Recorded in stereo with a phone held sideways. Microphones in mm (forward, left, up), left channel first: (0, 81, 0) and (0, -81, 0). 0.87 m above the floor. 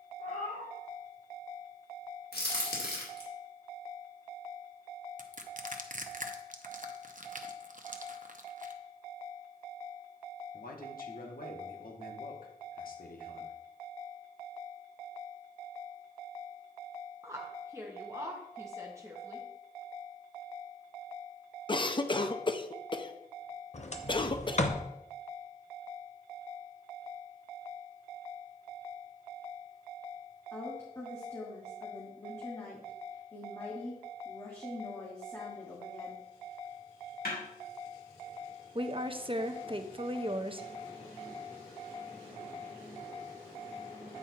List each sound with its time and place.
0.2 s a cat meowing: 55° left (ahead or behind), 4.5 m
2.3 s a crack: 75° left (ahead or behind), 2 m
5.2 s crushing: 55° right (ahead or behind), 0.7 m
10.5 s a man speaking: 65° left (ahead or behind), 1.4 m
17.2 s a woman speaking: 20° right (ahead or behind), 1.1 m
21.7 s a cough: 30° left (ahead or behind), 0.6 m
23.7 s a sliding door: 45° left (ahead or behind), 0.8 m
30.5 s a woman speaking: 20° left (ahead or behind), 1.8 m
37.2 s a snare drum: 70° left (ahead or behind), 2.5 m
38.8 s a woman speaking: 35° right (ahead or behind), 0.6 m